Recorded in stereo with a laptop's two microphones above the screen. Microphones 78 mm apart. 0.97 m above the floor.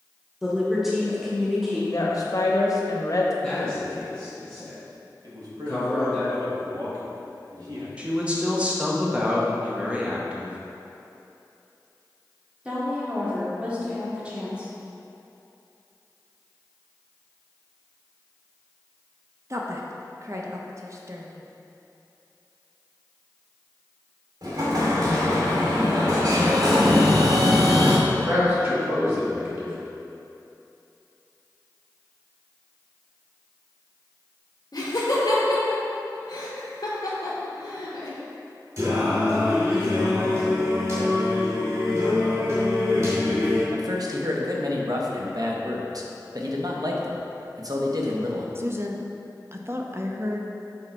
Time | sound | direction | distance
0.4 | a woman speaking | 5° right (ahead or behind) | 0.9 m
1.9 | a woman speaking | 50° left (ahead or behind) | 0.8 m
3.4 | a man speaking | 15° left (ahead or behind) | 1.4 m
5.2 | a man speaking | 55° right (ahead or behind) | 1.8 m
8.0 | a man speaking | 15° right (ahead or behind) | 1.3 m
12.7 | a woman speaking | 15° right (ahead or behind) | 2 m
19.5 | a woman speaking | 40° right (ahead or behind) | 0.5 m
24.4 | an explosion | 60° right (ahead or behind) | 1.6 m
28.1 | a man speaking | 40° right (ahead or behind) | 1.8 m
34.7 | laughter | 65° left (ahead or behind) | 1.3 m
38.8 | singing | 50° right (ahead or behind) | 2 m
43.7 | a man speaking | 55° right (ahead or behind) | 0.8 m
48.5 | a woman speaking | 35° right (ahead or behind) | 0.6 m